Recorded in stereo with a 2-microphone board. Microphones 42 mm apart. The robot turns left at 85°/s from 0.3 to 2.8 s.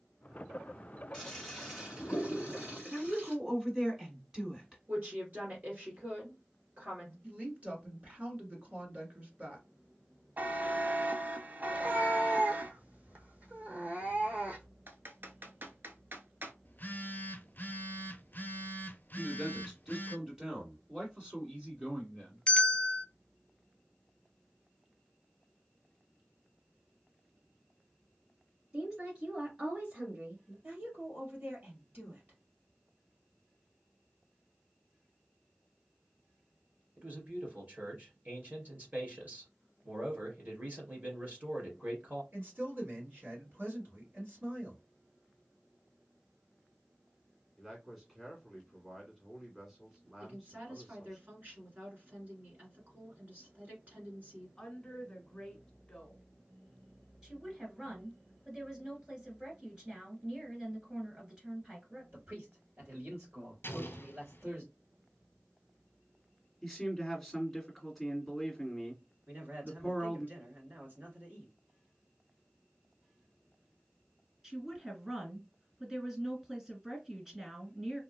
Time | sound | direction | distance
1.1 | a toilet flushing | 30° left | 1.6 m
2.9 | a woman speaking | 15° right (ahead or behind) | 1.6 m
4.9 | a woman speaking | 50° right (ahead or behind) | 2 m
7.2 | a woman speaking | 40° right (ahead or behind) | 1.6 m
10.4 | a buzzer | 45° right (ahead or behind) | 0.6 m
11.7 | a cat meowing | 40° right (ahead or behind) | 0.9 m
14.9 | typing on a keyboard | 60° right (ahead or behind) | 0.7 m
16.6 | a phone buzzing | 50° left (ahead or behind) | 0.5 m
19.2 | a man speaking | 20° right (ahead or behind) | 1.6 m
20.9 | a man speaking | 25° right (ahead or behind) | 1.6 m
22.5 | a bell | 25° left (ahead or behind) | 0.6 m
28.7 | a woman speaking | 35° right (ahead or behind) | 2.5 m
30.6 | a woman speaking | 50° right (ahead or behind) | 2.5 m
37.0 | a man speaking | 45° right (ahead or behind) | 2 m
42.3 | a man speaking | 55° right (ahead or behind) | 3 m
47.6 | a man speaking | centre (ahead or behind) | 1.7 m
50.2 | a woman speaking | 45° right (ahead or behind) | 1.7 m
54.6 | a woman speaking | 10° left (ahead or behind) | 1.5 m
57.2 | a woman speaking | 20° right (ahead or behind) | 1.5 m
62.1 | a man speaking | 50° right (ahead or behind) | 3 m
63.6 | an explosion | 70° left (ahead or behind) | 0.7 m
66.6 | a man speaking | centre (ahead or behind) | 1.6 m
69.3 | a man speaking | 45° right (ahead or behind) | 1.7 m
74.4 | a woman speaking | 10° right (ahead or behind) | 1.7 m